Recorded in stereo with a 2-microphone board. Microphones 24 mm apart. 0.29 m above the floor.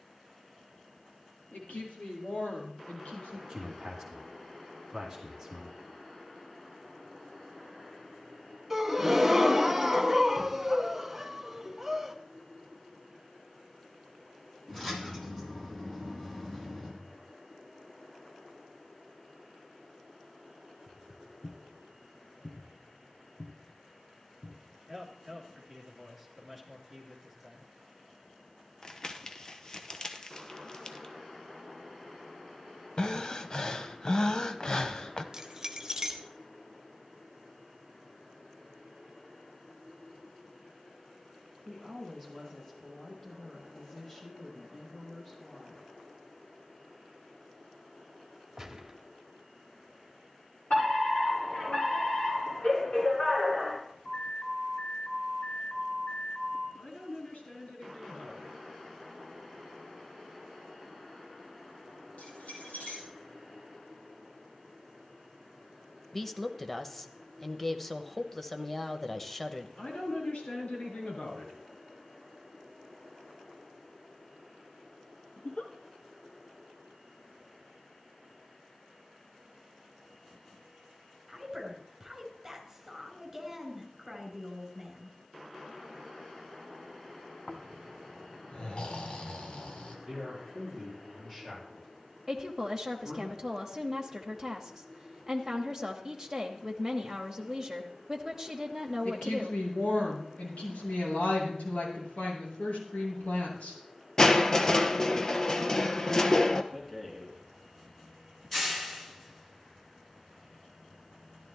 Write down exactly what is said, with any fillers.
It keeps me warm and keeps me. Jimmy passed me. Flashed me a smile. Help, help, repeated the voice, but much more feebly this time. He always was as polite to her as if she were the emperor's wife. I don't understand anything, Howard. Beast looked at us and gave so hopeless a meow that I shuddered. I don't understand anything about it. Piper, pipe that song again, cried the old man. They are wholly unshackled. A pupil as sharp as Camatola soon mastered her tasks, and found herself each day with many hours of leisure, with which she did not know what to do. It keeps me warm and keeps me alive until I could find the first green plants. Okay.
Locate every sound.
1.5 s a woman speaking: 80° left, 5 m
3.5 s a man speaking: 5° right (ahead or behind), 2.5 m
8.7 s a gasp: 10° right (ahead or behind), 1.0 m
14.7 s a splash: 15° left (ahead or behind), 9 m
20.9 s footsteps: 80° left, 1.6 m; by 24.6 s 55° left (ahead or behind), 3 m
24.9 s a man speaking: centre (ahead or behind), 3.5 m
28.8 s crumpling: 25° left (ahead or behind), 1.0 m
33.0 s breathing: 30° left (ahead or behind), 0.8 m
35.3 s keys jangling: 25° right (ahead or behind), 1.1 m
41.6 s a woman speaking: 30° left (ahead or behind), 8 m
48.6 s a gunshot: 15° right (ahead or behind), 1.5 m
50.7 s a fire alarm: 75° left (ahead or behind), 9 m
54.0 s an alarm: 55° left (ahead or behind), 5.5 m
56.8 s a woman speaking: 70° left (ahead or behind), 5 m
62.2 s keys jangling: 70° left (ahead or behind), 7.5 m
66.1 s a woman speaking: 5° left (ahead or behind), 0.9 m
69.8 s a woman speaking: 55° left (ahead or behind), 5 m
75.4 s a giggle: 85° left, 1.5 m
81.3 s a woman speaking: 15° right (ahead or behind), 3.5 m
87.5 s snoring: 45° left (ahead or behind), 1.8 m
90.1 s a man speaking: 10° left (ahead or behind), 6.5 m
92.3 s a woman speaking: 15° right (ahead or behind), 1.1 m
99.0 s a woman speaking: 70° left (ahead or behind), 6 m
104.2 s crushing: 30° left (ahead or behind), 1.0 m
106.7 s a rattle: 10° left (ahead or behind), 3 m